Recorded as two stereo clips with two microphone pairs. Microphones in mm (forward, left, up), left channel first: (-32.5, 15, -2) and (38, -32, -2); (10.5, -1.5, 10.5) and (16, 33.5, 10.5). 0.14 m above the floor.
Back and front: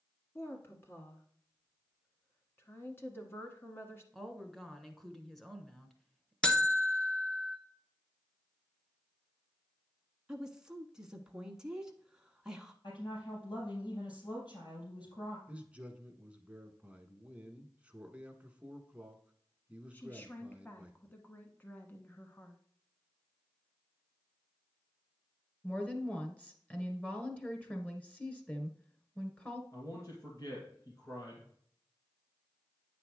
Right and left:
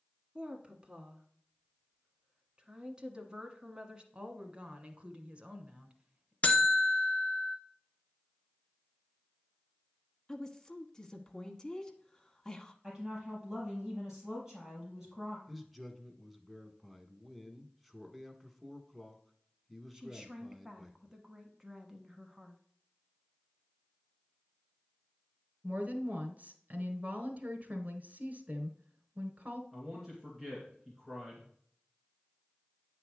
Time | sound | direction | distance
0.3 | a woman speaking | 120° left | 1.4 m
4.1 | a woman speaking | 60° left | 1.3 m
6.4 | a buzzer | 135° right | 1.3 m
10.3 | a woman speaking | 95° right | 1.1 m
12.8 | a woman speaking | 165° left | 4 m
15.5 | a man speaking | straight ahead | 1.0 m
19.9 | a woman speaking | 130° left | 1.0 m
25.6 | a woman speaking | 80° left | 1.5 m
29.7 | a man speaking | 165° left | 2.5 m